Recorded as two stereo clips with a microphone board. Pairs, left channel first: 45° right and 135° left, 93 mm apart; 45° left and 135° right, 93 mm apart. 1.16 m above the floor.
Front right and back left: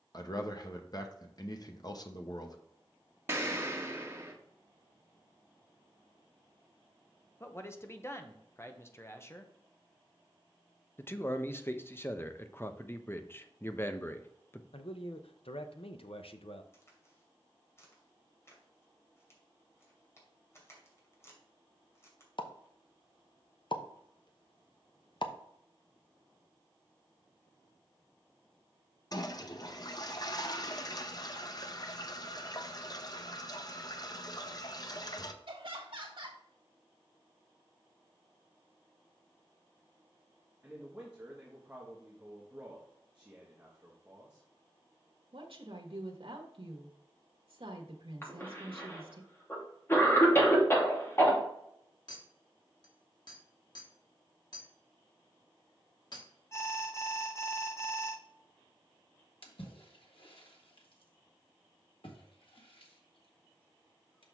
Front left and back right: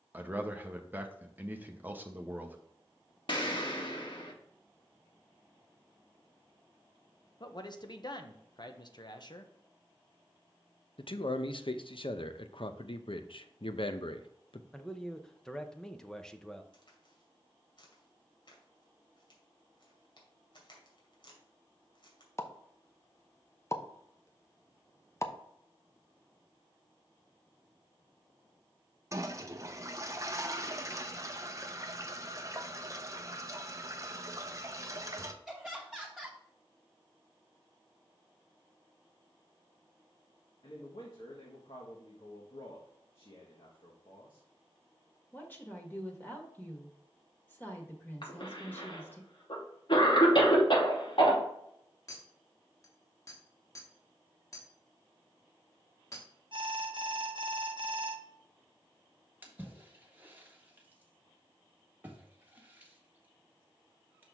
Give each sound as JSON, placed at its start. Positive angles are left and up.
{"t": 0.1, "sound": "a man speaking", "azimuth_deg": -70, "distance_m": 1.0}
{"t": 3.3, "sound": "an explosion", "azimuth_deg": 75, "distance_m": 1.3}
{"t": 7.4, "sound": "a man speaking", "azimuth_deg": 15, "distance_m": 0.8}
{"t": 11.0, "sound": "a man speaking", "azimuth_deg": 20, "distance_m": 0.6}
{"t": 14.7, "sound": "a man speaking", "azimuth_deg": -40, "distance_m": 0.7}
{"t": 16.7, "sound": "a crack", "azimuth_deg": 15, "distance_m": 2.5}
{"t": 22.4, "sound": "a pop", "azimuth_deg": -15, "distance_m": 0.8}
{"t": 29.1, "sound": "a toilet flushing", "azimuth_deg": -85, "distance_m": 0.7}
{"t": 35.5, "sound": "laughter", "azimuth_deg": 145, "distance_m": 1.1}
{"t": 40.6, "sound": "a man speaking", "azimuth_deg": 60, "distance_m": 1.4}
{"t": 45.3, "sound": "a woman speaking", "azimuth_deg": 115, "distance_m": 1.3}
{"t": 48.2, "sound": "a cough", "azimuth_deg": 20, "distance_m": 3.0}
{"t": 52.1, "sound": "a clink", "azimuth_deg": -10, "distance_m": 1.5}
{"t": 56.5, "sound": "an alarm", "azimuth_deg": -105, "distance_m": 0.7}
{"t": 59.4, "sound": "a splash", "azimuth_deg": -65, "distance_m": 1.6}